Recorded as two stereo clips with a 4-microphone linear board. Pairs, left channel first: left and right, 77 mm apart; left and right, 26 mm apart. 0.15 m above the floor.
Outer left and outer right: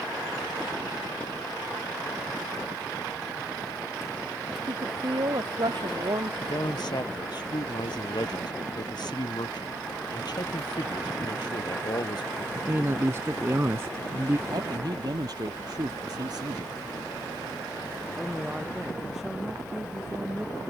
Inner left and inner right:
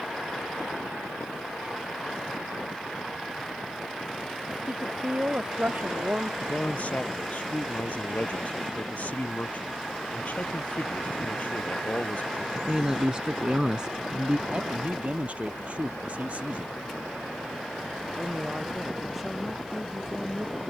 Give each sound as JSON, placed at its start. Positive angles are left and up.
{"t": 4.7, "sound": "a woman speaking", "side_deg": -85}
{"t": 6.4, "sound": "a man speaking", "side_deg": 70}
{"t": 12.6, "sound": "a man speaking", "side_deg": -35}
{"t": 14.5, "sound": "a man speaking", "side_deg": -60}
{"t": 18.2, "sound": "a woman speaking", "side_deg": -5}